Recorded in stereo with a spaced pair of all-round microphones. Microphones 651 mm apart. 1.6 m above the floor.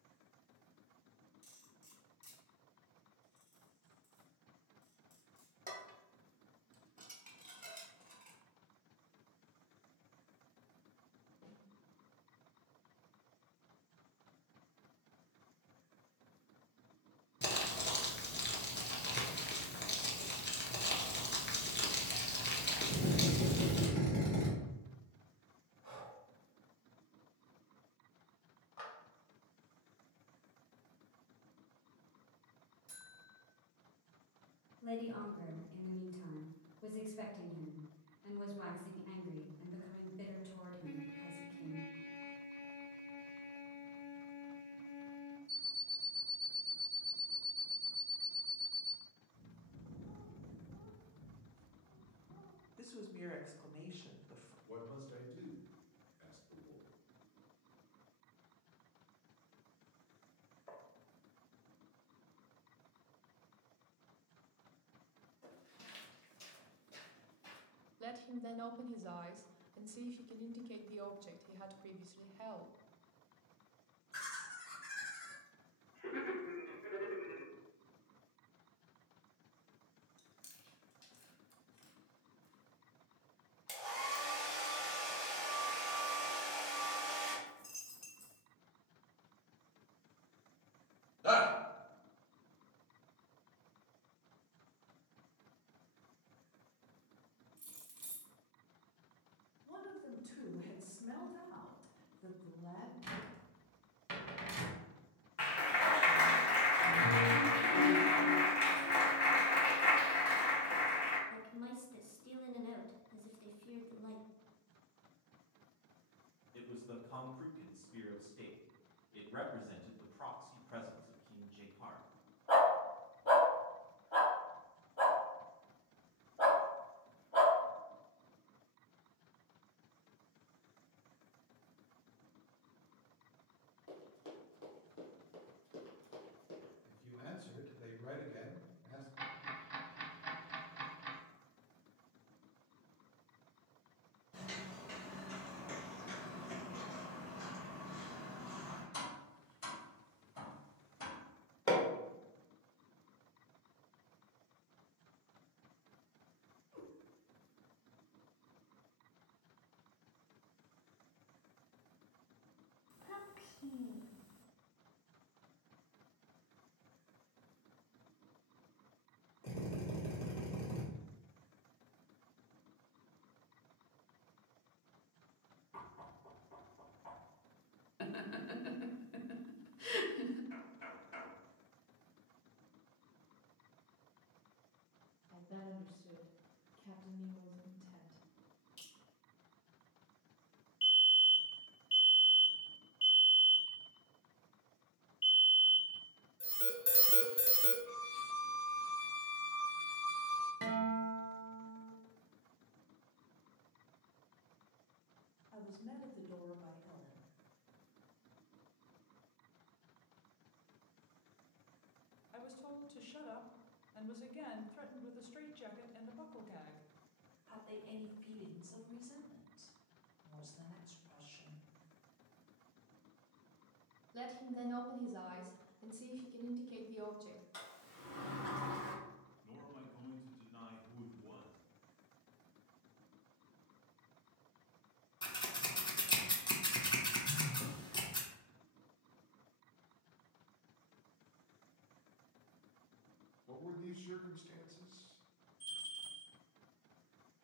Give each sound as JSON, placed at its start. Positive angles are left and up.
{"t": 1.4, "sound": "cutlery clinking", "side_deg": 35, "distance_m": 1.8}
{"t": 5.7, "sound": "dishes clattering", "side_deg": -15, "distance_m": 0.8}
{"t": 11.4, "sound": "a snare drum", "side_deg": 65, "distance_m": 2.0}
{"t": 17.4, "sound": "crumpling", "side_deg": 15, "distance_m": 0.7}
{"t": 22.9, "sound": "a drill", "side_deg": 30, "distance_m": 1.8}
{"t": 25.8, "sound": "breathing", "side_deg": -30, "distance_m": 0.7}
{"t": 28.8, "sound": "a clap", "side_deg": 60, "distance_m": 1.2}
{"t": 32.9, "sound": "a buzzer", "side_deg": 15, "distance_m": 2.0}
{"t": 34.8, "sound": "a woman speaking", "side_deg": 80, "distance_m": 2.0}
{"t": 40.8, "sound": "a trumpet", "side_deg": 45, "distance_m": 0.6}
{"t": 45.5, "sound": "an alarm clock", "side_deg": 10, "distance_m": 1.7}
{"t": 49.3, "sound": "a bird", "side_deg": 50, "distance_m": 1.0}
{"t": 52.8, "sound": "a woman speaking", "side_deg": 5, "distance_m": 0.8}
{"t": 54.6, "sound": "a man speaking", "side_deg": 80, "distance_m": 1.9}
{"t": 60.7, "sound": "tapping", "side_deg": 5, "distance_m": 0.7}
{"t": 65.4, "sound": "footsteps", "side_deg": 40, "distance_m": 2.0}
{"t": 68.0, "sound": "a woman speaking", "side_deg": -60, "distance_m": 0.5}
{"t": 74.1, "sound": "laughter", "side_deg": 15, "distance_m": 1.1}
{"t": 80.2, "sound": "chewing", "side_deg": 40, "distance_m": 0.7}
{"t": 83.7, "sound": "a hair dryer", "side_deg": 0, "distance_m": 1.5}
{"t": 87.5, "sound": "a dropped coin", "side_deg": 25, "distance_m": 1.0}
{"t": 91.2, "sound": "a shout", "side_deg": 45, "distance_m": 1.4}
{"t": 97.6, "sound": "keys jangling", "side_deg": -40, "distance_m": 0.8}
{"t": 99.7, "sound": "a woman speaking", "side_deg": 15, "distance_m": 1.4}
{"t": 103.0, "sound": "a cupboard door", "side_deg": -30, "distance_m": 0.8}
{"t": 105.4, "sound": "a clap", "side_deg": 40, "distance_m": 0.8}
{"t": 111.3, "sound": "a woman speaking", "side_deg": 25, "distance_m": 0.9}
{"t": 116.5, "sound": "a man speaking", "side_deg": 45, "distance_m": 1.1}
{"t": 122.5, "sound": "a dog barking", "side_deg": 45, "distance_m": 1.3}
{"t": 133.9, "sound": "running footsteps", "side_deg": 30, "distance_m": 1.9}
{"t": 136.8, "sound": "a man speaking", "side_deg": 80, "distance_m": 1.3}
{"t": 139.2, "sound": "ticking", "side_deg": -40, "distance_m": 0.6}
{"t": 144.3, "sound": "footsteps", "side_deg": -20, "distance_m": 1.9}
{"t": 148.9, "sound": "tapping", "side_deg": 50, "distance_m": 2.0}
{"t": 151.7, "sound": "hammering", "side_deg": -20, "distance_m": 1.3}
{"t": 156.7, "sound": "a cat meowing", "side_deg": 50, "distance_m": 2.0}
{"t": 162.9, "sound": "a child speaking", "side_deg": 35, "distance_m": 0.6}
{"t": 169.4, "sound": "a drill", "side_deg": 35, "distance_m": 1.2}
{"t": 175.7, "sound": "knocking", "side_deg": 10, "distance_m": 2.0}
{"t": 178.0, "sound": "laughter", "side_deg": 80, "distance_m": 1.0}
{"t": 180.5, "sound": "knocking", "side_deg": 40, "distance_m": 1.7}
{"t": 185.3, "sound": "a woman speaking", "side_deg": 10, "distance_m": 2.0}
{"t": 188.8, "sound": "dripping", "side_deg": 60, "distance_m": 1.6}
{"t": 190.8, "sound": "a fire alarm", "side_deg": 20, "distance_m": 0.6}
{"t": 196.4, "sound": "an alarm", "side_deg": -45, "distance_m": 1.2}
{"t": 197.9, "sound": "a violin", "side_deg": 80, "distance_m": 0.6}
{"t": 200.6, "sound": "a guitar", "side_deg": -35, "distance_m": 0.7}
{"t": 205.5, "sound": "a woman speaking", "side_deg": 40, "distance_m": 1.4}
{"t": 212.3, "sound": "a woman speaking", "side_deg": 50, "distance_m": 0.7}
{"t": 217.5, "sound": "a woman speaking", "side_deg": 70, "distance_m": 2.0}
{"t": 224.1, "sound": "a woman speaking", "side_deg": -5, "distance_m": 0.7}
{"t": 227.5, "sound": "a sliding door", "side_deg": 55, "distance_m": 1.9}
{"t": 229.4, "sound": "a man speaking", "side_deg": 45, "distance_m": 1.2}
{"t": 235.2, "sound": "scissors", "side_deg": 10, "distance_m": 0.5}
{"t": 237.2, "sound": "a phone buzzing", "side_deg": -45, "distance_m": 1.0}
{"t": 243.5, "sound": "a man speaking", "side_deg": 10, "distance_m": 1.3}
{"t": 245.6, "sound": "a bell", "side_deg": 20, "distance_m": 2.0}